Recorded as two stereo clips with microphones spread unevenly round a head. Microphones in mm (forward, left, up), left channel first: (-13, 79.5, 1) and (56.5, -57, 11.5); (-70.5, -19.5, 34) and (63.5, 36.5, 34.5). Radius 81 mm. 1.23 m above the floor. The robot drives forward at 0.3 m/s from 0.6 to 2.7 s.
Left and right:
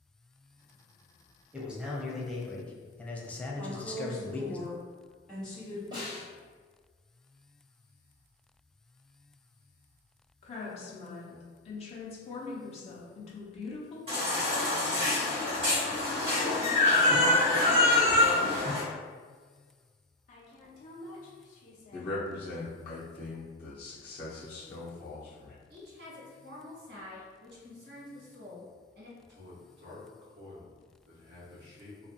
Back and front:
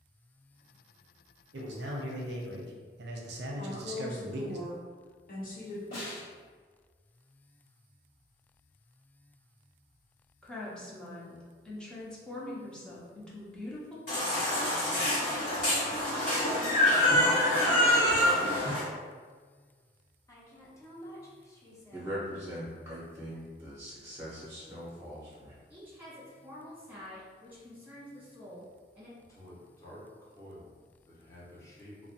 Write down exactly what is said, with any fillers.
It was now nearly daybreak, and as the savages I'll discovered the weakness, door and see it. Crab smiled and transforming herself into a beautiful. I can't tell much, she said. They represent, I think, the successive snowfalls for me. Each has its formal side, which concerns the soul, and it told a dark coil that had the shape of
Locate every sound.
1.5 s a man speaking: 20° left, 0.8 m; by 4.6 s 35° left, 0.5 m
3.6 s a woman speaking: 160° right, 1.0 m
5.9 s a snare drum: 125° right, 1.2 m
10.4 s a woman speaking: 120° left, 0.6 m
14.1 s a baby crying: 120° right, 1.6 m
20.3 s a woman speaking: 135° left, 0.7 m
21.9 s a man speaking: 95° left, 0.6 m
25.7 s a woman speaking: 55° right, 1.1 m
29.2 s a man speaking: 90° right, 0.8 m